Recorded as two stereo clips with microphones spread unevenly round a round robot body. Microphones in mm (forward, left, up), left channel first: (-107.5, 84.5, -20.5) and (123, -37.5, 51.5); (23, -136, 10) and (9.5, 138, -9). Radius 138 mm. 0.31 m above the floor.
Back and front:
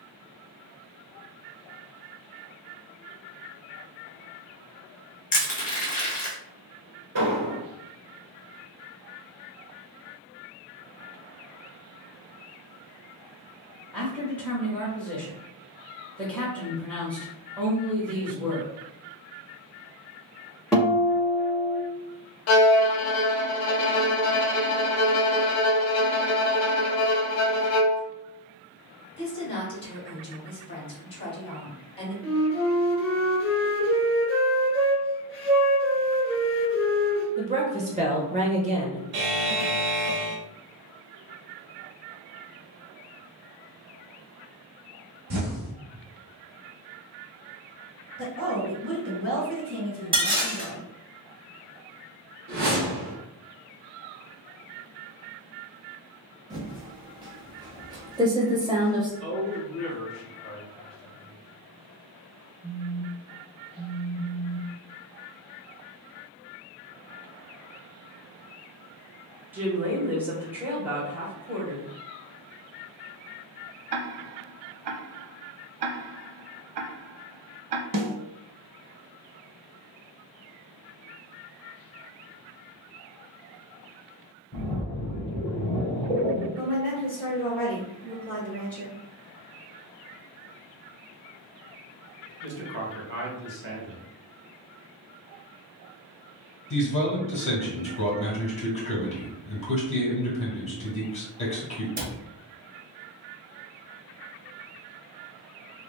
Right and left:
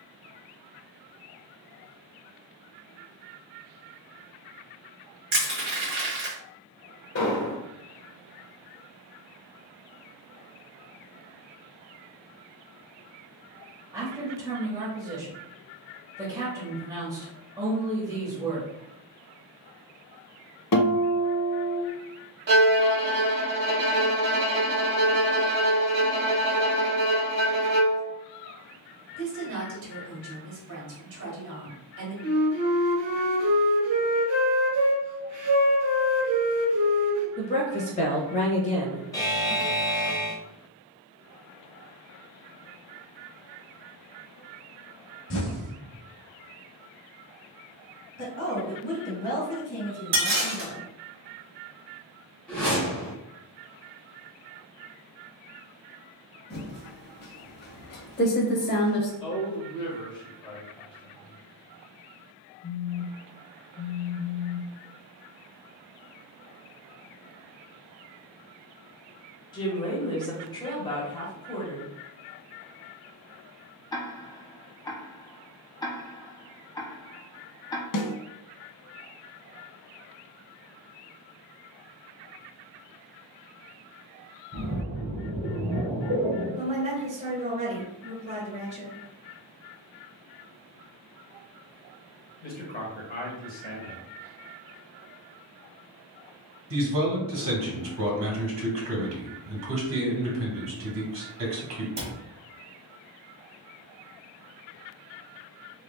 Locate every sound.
5.3 s crushing: 120° left, 1.5 m
7.2 s an explosion: 50° right, 1.0 m
13.9 s a man speaking: 140° left, 0.8 m
20.7 s a guitar: 120° right, 1.0 m
22.5 s a violin: 145° left, 0.6 m
29.2 s a woman speaking: 105° left, 1.8 m
32.2 s a flute: 60° left, 1.5 m
37.4 s a woman speaking: 95° right, 0.9 m
39.1 s a buzzer: 15° right, 0.7 m
45.3 s an explosion: 50° right, 1.5 m
48.2 s a woman speaking: 65° right, 1.9 m
50.1 s dishes clattering: 50° left, 1.1 m
52.5 s a whoosh: 5° left, 1.4 m
56.5 s typing on a keyboard: 115° right, 0.8 m
59.2 s a man speaking: 150° right, 1.3 m
62.6 s a phone buzzing: 125° right, 0.6 m
69.5 s a woman speaking: 145° right, 1.1 m
73.9 s ticking: 10° right, 0.5 m
77.9 s a snare drum: 65° right, 0.6 m
84.5 s a splash: 100° left, 1.8 m
86.6 s a woman speaking: 110° left, 0.9 m
92.4 s a man speaking: 60° right, 1.1 m
96.7 s a man speaking: 105° left, 1.8 m
102.0 s a cupboard door: 35° left, 1.1 m